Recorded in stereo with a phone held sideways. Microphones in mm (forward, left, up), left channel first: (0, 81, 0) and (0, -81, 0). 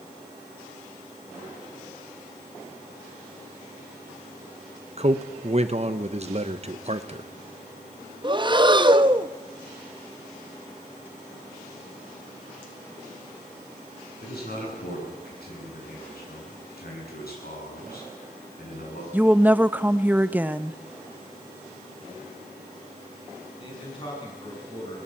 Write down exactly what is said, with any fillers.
Cope went on with his letter to Arthur. It is not important to continue the engagement, turning to his arms, and in a moment. You will never come here again.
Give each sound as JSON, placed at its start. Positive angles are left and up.
{"t": 5.0, "sound": "a man speaking", "side_deg": -40, "distance_m": 0.9}
{"t": 8.2, "sound": "breathing", "side_deg": -30, "distance_m": 0.7}
{"t": 14.2, "sound": "a man speaking", "side_deg": 75, "distance_m": 8.0}
{"t": 19.1, "sound": "a woman speaking", "side_deg": -10, "distance_m": 0.6}
{"t": 23.6, "sound": "a man speaking", "side_deg": 30, "distance_m": 9.0}